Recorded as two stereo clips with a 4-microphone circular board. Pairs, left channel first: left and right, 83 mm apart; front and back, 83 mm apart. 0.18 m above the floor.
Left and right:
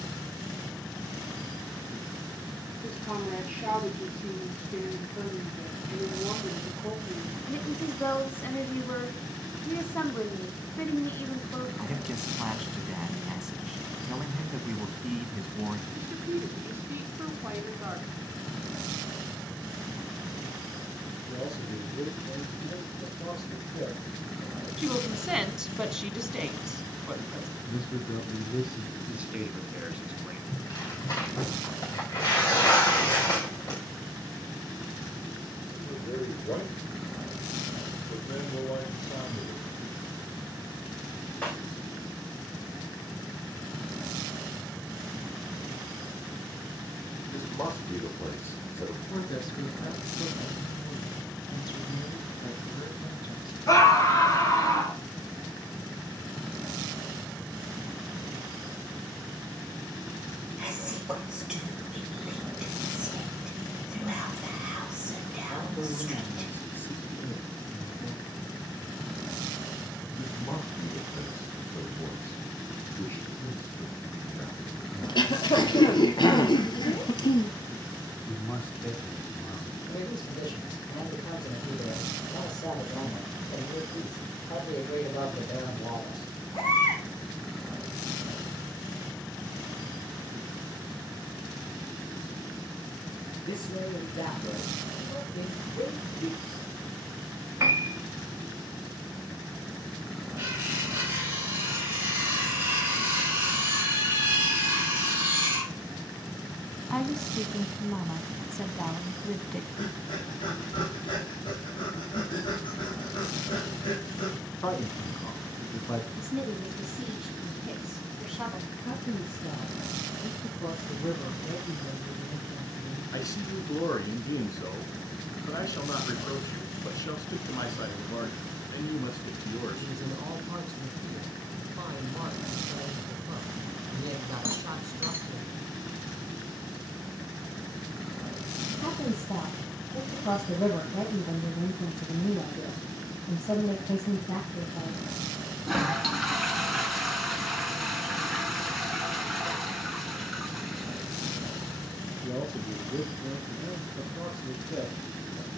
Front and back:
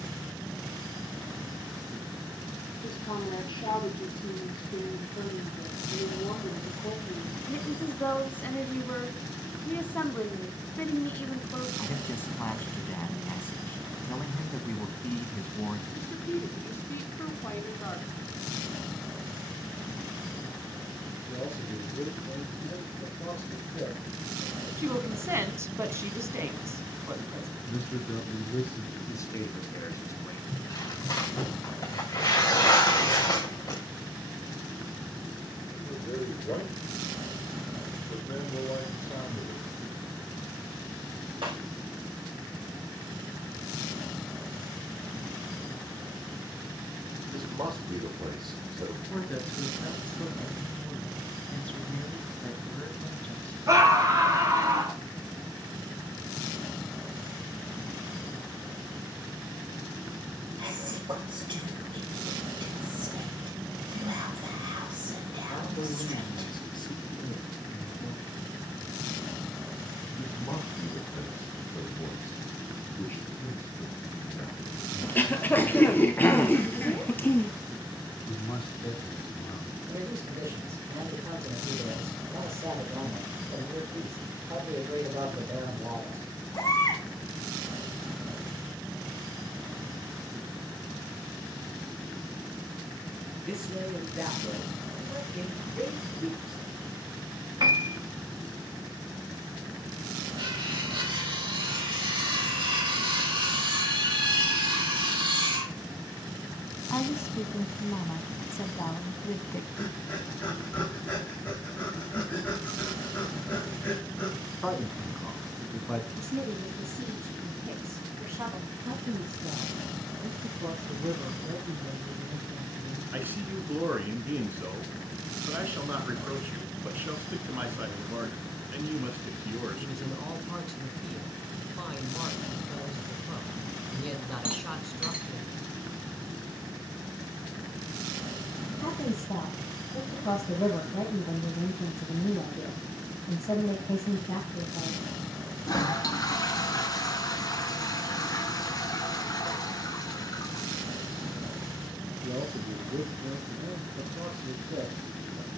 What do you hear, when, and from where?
2.8 s a woman speaking: 10° left, 3 m
7.5 s a woman speaking: 50° left, 1.8 m
11.8 s a man speaking: 15° right, 1.7 m
15.9 s a woman speaking: 40° right, 2 m
21.3 s a man speaking: 60° left, 3.5 m
24.8 s a woman speaking: 165° right, 1.4 m
27.7 s a man speaking: 65° left, 2.5 m
29.1 s a man speaking: 20° right, 1.7 m
30.5 s tearing paper: 45° left, 6 m
35.7 s a man speaking: 55° left, 7 m
41.4 s breaking glass: 165° left, 5.5 m
47.2 s a man speaking: 150° left, 4.5 m
49.1 s a woman speaking: 75° left, 3 m
53.7 s a scream: 135° left, 3 m
60.6 s whispering: 175° right, 4.5 m
65.5 s a man speaking: 25° left, 4 m
70.1 s a man speaking: 50° left, 2 m
75.0 s throat clearing: 70° left, 1.6 m
78.3 s a man speaking: 25° left, 6 m
79.9 s a man speaking: 125° left, 4 m
86.5 s a baby crying: 60° left, 6.5 m
93.5 s a man speaking: 95° left, 3.5 m
97.6 s a piano: 145° right, 2.5 m
100.4 s cutlery clinking: 150° right, 3.5 m
106.9 s a woman speaking: 15° left, 1.1 m
109.8 s breathing: 70° left, 5 m
114.6 s a man speaking: 85° left, 1.6 m
116.2 s a woman speaking: 170° right, 1.7 m
118.7 s a woman speaking: 145° left, 2.5 m
123.1 s a man speaking: 120° left, 2 m
129.8 s a man speaking: 85° right, 1.9 m
134.4 s a rattle: 115° right, 1.7 m
138.7 s a woman speaking: 50° left, 6 m
145.7 s a toilet flushing: straight ahead, 2 m
152.2 s a man speaking: 170° left, 3 m